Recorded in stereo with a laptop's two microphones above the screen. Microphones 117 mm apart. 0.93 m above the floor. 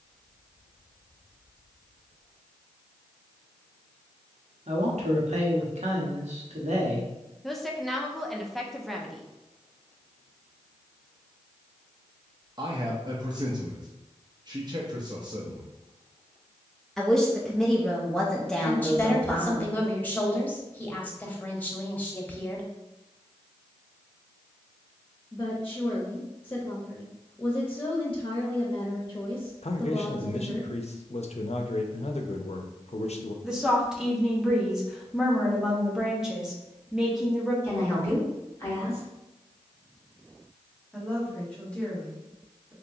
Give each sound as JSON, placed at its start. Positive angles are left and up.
{"t": 4.7, "sound": "a man speaking", "side_deg": -75, "distance_m": 1.2}
{"t": 7.4, "sound": "a woman speaking", "side_deg": 0, "distance_m": 0.6}
{"t": 12.6, "sound": "a man speaking", "side_deg": -35, "distance_m": 0.8}
{"t": 17.0, "sound": "a woman speaking", "side_deg": 5, "distance_m": 0.5}
{"t": 18.6, "sound": "a woman speaking", "side_deg": 15, "distance_m": 1.1}
{"t": 25.3, "sound": "a woman speaking", "side_deg": 20, "distance_m": 0.9}
{"t": 29.6, "sound": "a man speaking", "side_deg": 65, "distance_m": 0.6}
{"t": 33.4, "sound": "a woman speaking", "side_deg": -5, "distance_m": 0.8}
{"t": 37.6, "sound": "a woman speaking", "side_deg": 25, "distance_m": 1.5}
{"t": 40.9, "sound": "a woman speaking", "side_deg": 10, "distance_m": 1.2}